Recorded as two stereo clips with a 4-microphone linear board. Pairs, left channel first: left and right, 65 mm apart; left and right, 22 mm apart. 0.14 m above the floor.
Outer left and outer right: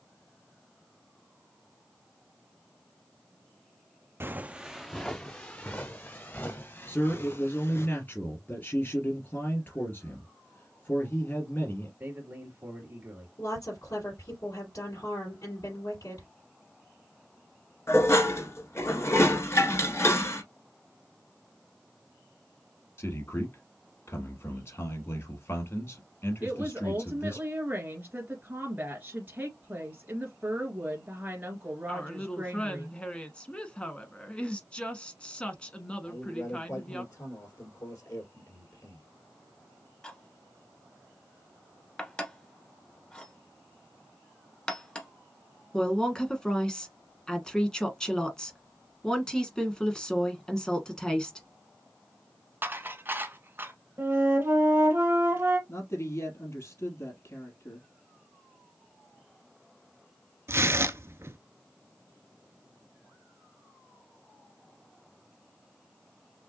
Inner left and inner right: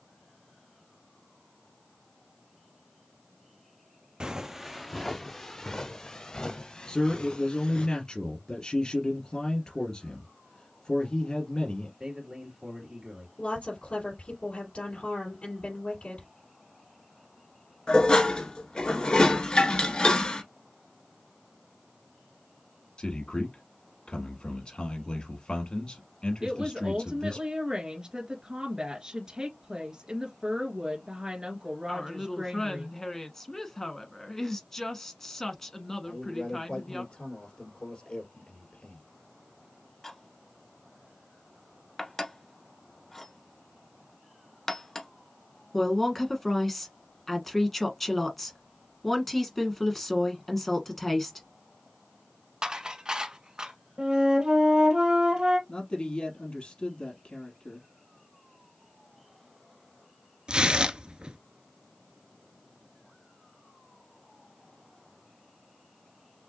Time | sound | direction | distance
4.2 | footsteps | 35° right (ahead or behind) | 0.5 m
6.9 | a man speaking | 30° left (ahead or behind) | 2.5 m
12.0 | a man speaking | 35° right (ahead or behind) | 2.5 m
13.4 | a woman speaking | 60° left (ahead or behind) | 4 m
17.9 | dishes clattering | 45° left (ahead or behind) | 1.4 m
23.0 | a man speaking | 45° left (ahead or behind) | 3.5 m
26.4 | a woman speaking | 30° right (ahead or behind) | 2 m
31.9 | a woman speaking | 15° left (ahead or behind) | 1.1 m
36.0 | a man speaking | 55° left (ahead or behind) | 3.5 m
40.0 | cutlery clinking | 15° left (ahead or behind) | 1.3 m
45.7 | a woman speaking | 10° left (ahead or behind) | 1.3 m
52.6 | dishes clattering | 35° right (ahead or behind) | 0.8 m
54.0 | a flute | 35° right (ahead or behind) | 2.5 m
55.7 | a man speaking | 45° left (ahead or behind) | 3.5 m
60.5 | tearing paper | 45° right (ahead or behind) | 0.6 m